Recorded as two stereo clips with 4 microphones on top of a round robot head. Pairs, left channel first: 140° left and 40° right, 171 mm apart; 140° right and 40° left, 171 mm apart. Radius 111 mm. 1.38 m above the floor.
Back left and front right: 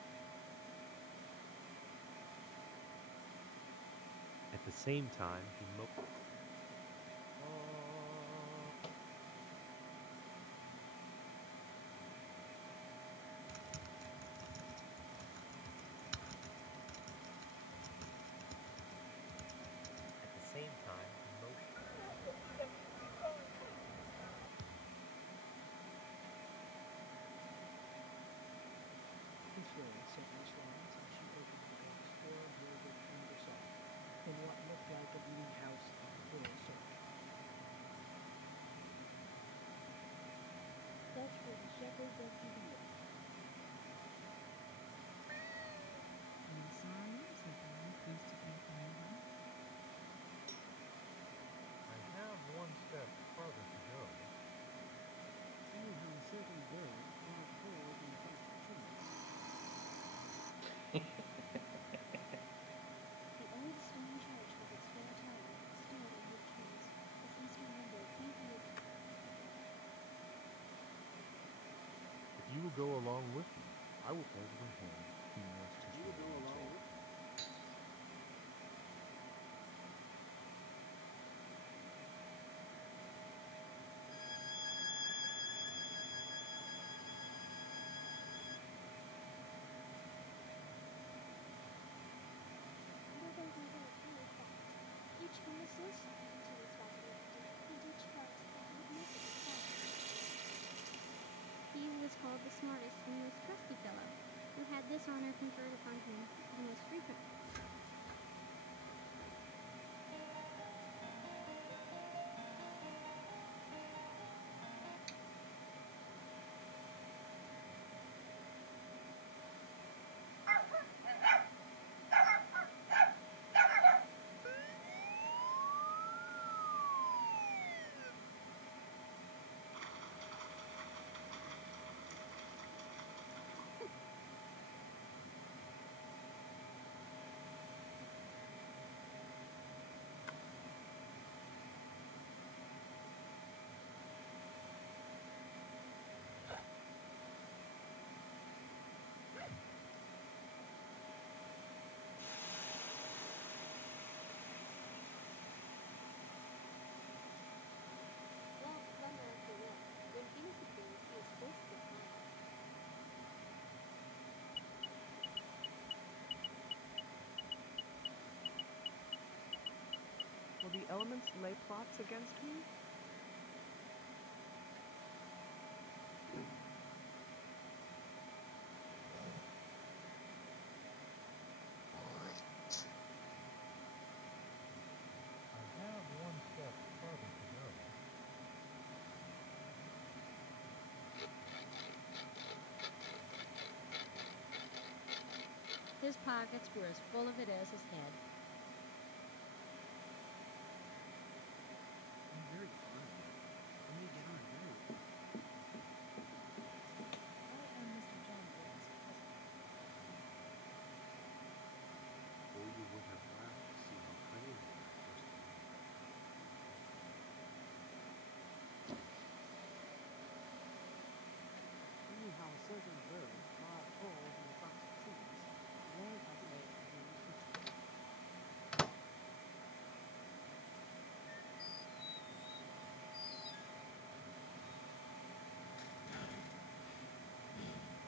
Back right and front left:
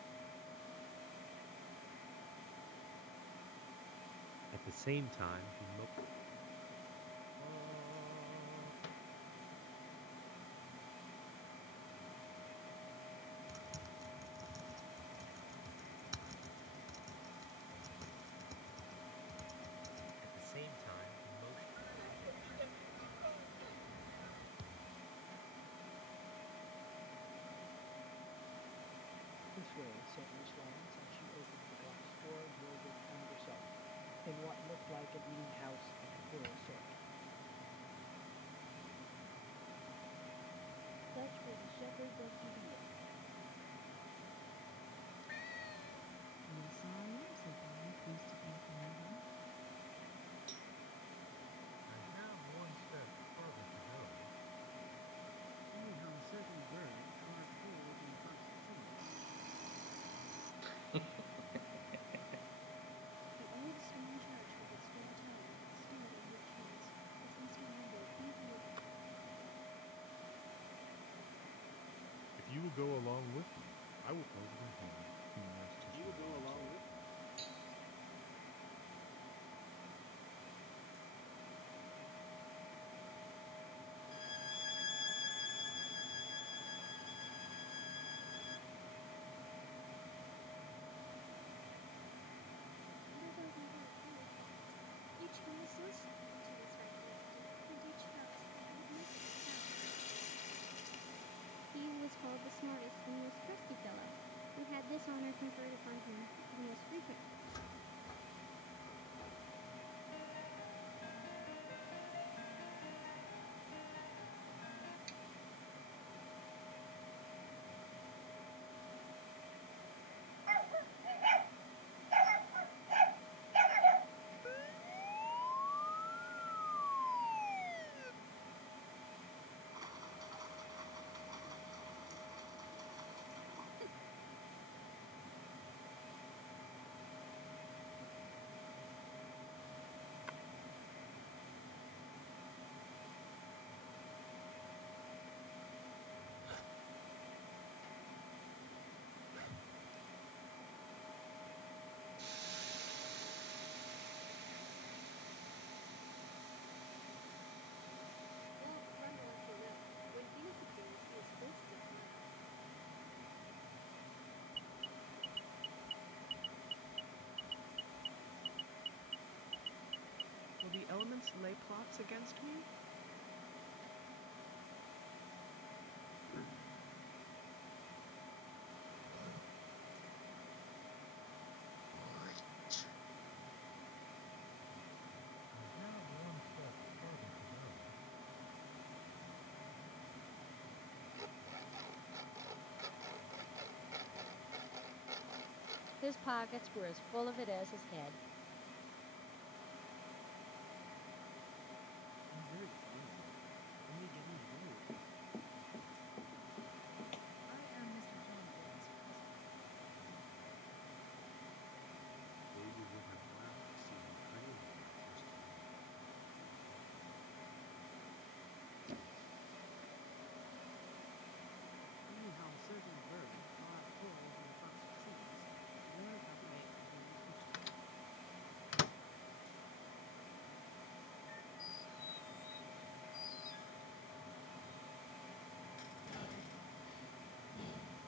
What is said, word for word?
At the same time, he mo- oh. At the same time, he motioned. "This way," said Miss Lawrence as she opened the glass door Gilbert found herself in what looked like an eating house of the poorer sort. "Such were the shepherds of Judea." "Miss Army," said Barney, pleased to hear from anyone. "I have one step farther to go." "See how certain birds carve holes in the trunks of trees." The old stone church with its fair tower stood amid trees, its eastern window faintly open. "If you will go along with me, I will hold her hand and rest his hand on her shoulder." "If you will go along with me." Although they were very quiet, each one was so silent until his back was ended, and each felt that he would make it as well. He was called the smartest and most trusty fellow, who had this honor conferred upon him the most frequently. Run on as he will, when Venus appeared, he was forced to smile. "Will the elements lay plots against me?" "I have one step farther to go." His pockets were as full of it as his head. "I'm very fond of her, and we get on very well." "I am Mister John Gordon's cousin." "Oh, you would have laughed to see how pretty I am first to meet." "See how certain birds carve holes in the trunks of trees, then upmake them pretty."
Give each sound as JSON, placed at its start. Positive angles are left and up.
{"t": 4.5, "sound": "a man speaking", "azimuth_deg": -15}
{"t": 6.0, "sound": "a clink", "azimuth_deg": -110}
{"t": 7.4, "sound": "singing", "azimuth_deg": 20}
{"t": 8.8, "sound": "a microwave", "azimuth_deg": -160}
{"t": 13.5, "sound": "typing on a keyboard", "azimuth_deg": -30}
{"t": 20.2, "sound": "a man speaking", "azimuth_deg": 65}
{"t": 21.8, "sound": "laughter", "azimuth_deg": 65}
{"t": 24.6, "sound": "a thud", "azimuth_deg": -20}
{"t": 29.6, "sound": "a man speaking", "azimuth_deg": -55}
{"t": 36.4, "sound": "a cupboard door", "azimuth_deg": 0}
{"t": 41.1, "sound": "a woman speaking", "azimuth_deg": 90}
{"t": 45.0, "sound": "a cat meowing", "azimuth_deg": -115}
{"t": 46.4, "sound": "a woman speaking", "azimuth_deg": 155}
{"t": 50.5, "sound": "a cowbell", "azimuth_deg": 40}
{"t": 51.9, "sound": "a man speaking", "azimuth_deg": 45}
{"t": 55.7, "sound": "a man speaking", "azimuth_deg": 15}
{"t": 59.0, "sound": "an alarm clock", "azimuth_deg": 25}
{"t": 60.6, "sound": "laughter", "azimuth_deg": 15}
{"t": 63.4, "sound": "a woman speaking", "azimuth_deg": 85}
{"t": 68.8, "sound": "a splash", "azimuth_deg": 105}
{"t": 72.4, "sound": "a man speaking", "azimuth_deg": -105}
{"t": 74.3, "sound": "a man speaking", "azimuth_deg": 30}
{"t": 75.8, "sound": "a man speaking", "azimuth_deg": 175}
{"t": 77.4, "sound": "breaking glass", "azimuth_deg": -20}
{"t": 84.1, "sound": "a violin", "azimuth_deg": -175}
{"t": 93.1, "sound": "a woman speaking", "azimuth_deg": 75}
{"t": 98.9, "sound": "frying", "azimuth_deg": -90}
{"t": 101.7, "sound": "a woman speaking", "azimuth_deg": -5}
{"t": 107.3, "sound": "a cupboard door", "azimuth_deg": -70}
{"t": 110.1, "sound": "a piano", "azimuth_deg": -100}
{"t": 115.1, "sound": "a snare drum", "azimuth_deg": -5}
{"t": 120.5, "sound": "a dog barking", "azimuth_deg": -10}
{"t": 124.5, "sound": "a siren", "azimuth_deg": -65}
{"t": 129.7, "sound": "a splash", "azimuth_deg": -30}
{"t": 133.8, "sound": "a giggle", "azimuth_deg": 40}
{"t": 140.3, "sound": "a splash", "azimuth_deg": 125}
{"t": 146.1, "sound": "a zipper", "azimuth_deg": 40}
{"t": 152.2, "sound": "a hiss", "azimuth_deg": 60}
{"t": 158.6, "sound": "a woman speaking", "azimuth_deg": 80}
{"t": 164.5, "sound": "an alarm", "azimuth_deg": 90}
{"t": 170.6, "sound": "a woman speaking", "azimuth_deg": 60}
{"t": 176.3, "sound": "a piano", "azimuth_deg": -155}
{"t": 179.0, "sound": "writing", "azimuth_deg": 10}
{"t": 181.9, "sound": "throat clearing", "azimuth_deg": -145}
{"t": 185.5, "sound": "a man speaking", "azimuth_deg": -135}
{"t": 191.1, "sound": "an alarm clock", "azimuth_deg": 115}
{"t": 196.0, "sound": "a woman speaking", "azimuth_deg": 135}
{"t": 202.3, "sound": "a man speaking", "azimuth_deg": -10}
{"t": 204.9, "sound": "running footsteps", "azimuth_deg": 115}
{"t": 207.5, "sound": "a woman speaking", "azimuth_deg": -165}
{"t": 212.5, "sound": "a man speaking", "azimuth_deg": -135}
{"t": 218.9, "sound": "a squeak", "azimuth_deg": 15}
{"t": 222.1, "sound": "a man speaking", "azimuth_deg": -150}
{"t": 227.5, "sound": "a microwave", "azimuth_deg": -135}
{"t": 231.3, "sound": "a squeak", "azimuth_deg": 175}
{"t": 236.1, "sound": "breathing", "azimuth_deg": 155}